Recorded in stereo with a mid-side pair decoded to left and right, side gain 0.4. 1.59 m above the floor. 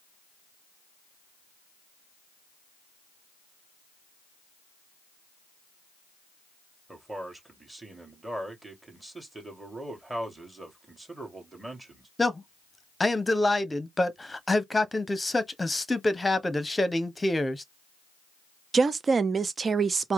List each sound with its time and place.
6.9 s a man speaking: 15° right, 3 m
12.2 s a man speaking: 15° left, 1.1 m
18.7 s a woman speaking: 45° right, 0.7 m